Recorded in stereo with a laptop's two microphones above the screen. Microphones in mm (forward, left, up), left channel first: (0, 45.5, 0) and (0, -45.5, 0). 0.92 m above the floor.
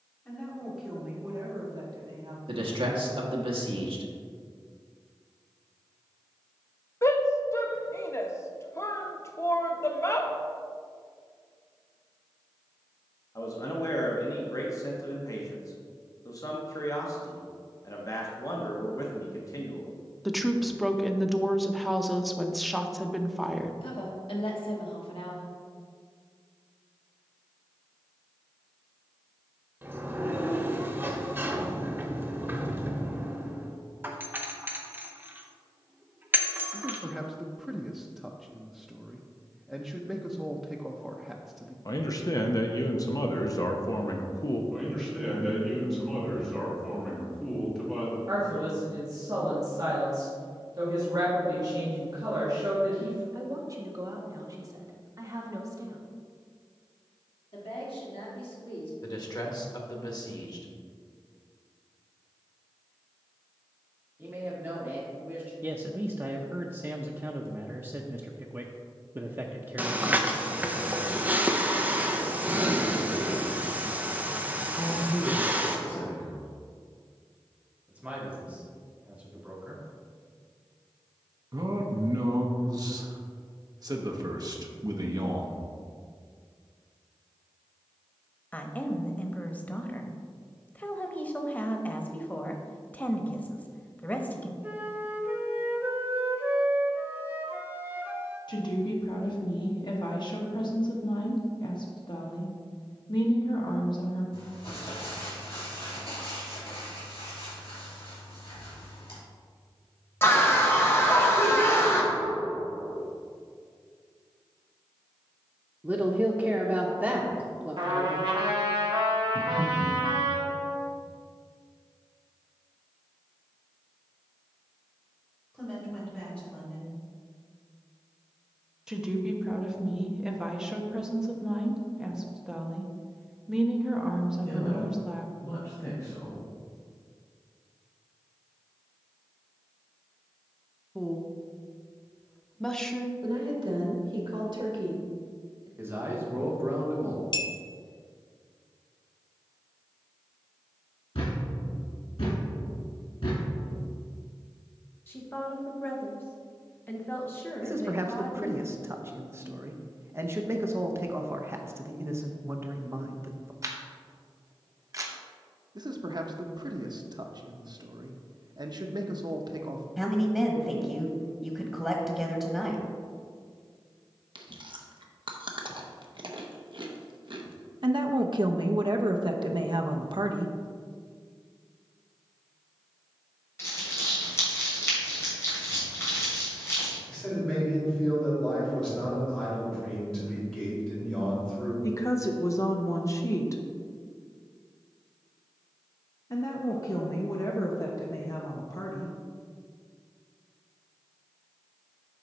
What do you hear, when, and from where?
0.2 s a woman speaking: 20° left (ahead or behind), 2.5 m; by 2.4 s 75° right (ahead or behind), 2 m
2.5 s a man speaking: 75° right (ahead or behind), 1.2 m
7.0 s a shout: 30° left (ahead or behind), 0.7 m
13.3 s a man speaking: 40° left (ahead or behind), 1.0 m
20.2 s a woman speaking: centre (ahead or behind), 0.6 m
23.8 s a woman speaking: 75° left (ahead or behind), 1.4 m
29.8 s a sliding door: 25° right (ahead or behind), 0.8 m
34.0 s a doorbell: 20° right (ahead or behind), 0.7 m
36.7 s a man speaking: centre (ahead or behind), 0.6 m
41.9 s a man speaking: 40° left (ahead or behind), 0.6 m
44.7 s a man speaking: 5° left (ahead or behind), 1.8 m
48.3 s a woman speaking: 45° right (ahead or behind), 1.4 m
53.3 s a woman speaking: 40° right (ahead or behind), 1.0 m
57.5 s a woman speaking: 75° left (ahead or behind), 2.5 m
59.0 s a man speaking: 45° left (ahead or behind), 1.3 m
64.2 s a woman speaking: 20° right (ahead or behind), 1.7 m
65.6 s a man speaking: 25° right (ahead or behind), 0.6 m
69.8 s breathing: 15° right (ahead or behind), 0.6 m
74.8 s a man speaking: 25° left (ahead or behind), 0.6 m
77.9 s a man speaking: 15° right (ahead or behind), 1.5 m
81.5 s a man speaking: 45° right (ahead or behind), 0.8 m
88.5 s a woman speaking: 20° left (ahead or behind), 1.0 m
94.6 s a flute: 20° right (ahead or behind), 0.7 m
98.5 s a woman speaking: 55° left (ahead or behind), 1.3 m
104.3 s crumpling: 75° left (ahead or behind), 3 m
110.2 s a scream: 25° left (ahead or behind), 0.9 m
115.8 s a woman speaking: 20° right (ahead or behind), 0.8 m
117.8 s a trumpet: 65° right (ahead or behind), 1.4 m
119.3 s breathing: 65° right (ahead or behind), 0.8 m
125.5 s a woman speaking: 10° left (ahead or behind), 2.5 m
128.9 s a woman speaking: 5° right (ahead or behind), 0.7 m
134.4 s a man speaking: 30° left (ahead or behind), 1.1 m
140.9 s a woman speaking: 5° left (ahead or behind), 0.7 m
143.2 s a woman speaking: 60° right (ahead or behind), 1.6 m
145.8 s a man speaking: 25° right (ahead or behind), 1.2 m
147.3 s a clink: 55° left (ahead or behind), 0.6 m
151.2 s a thud: 75° left (ahead or behind), 2.5 m
155.1 s a woman speaking: 25° left (ahead or behind), 1.0 m
157.6 s a man speaking: 30° right (ahead or behind), 0.6 m
163.6 s a camera shutter: 35° right (ahead or behind), 0.7 m
165.8 s a man speaking: 50° right (ahead or behind), 0.8 m
170.0 s a woman speaking: centre (ahead or behind), 1.1 m
174.3 s chewing: 60° right (ahead or behind), 0.7 m
177.8 s a woman speaking: 55° right (ahead or behind), 0.5 m
183.6 s crumpling: 30° left (ahead or behind), 2 m
187.1 s a man speaking: 10° left (ahead or behind), 2.5 m
191.8 s a woman speaking: 35° left (ahead or behind), 0.7 m
196.3 s a woman speaking: 40° left (ahead or behind), 0.6 m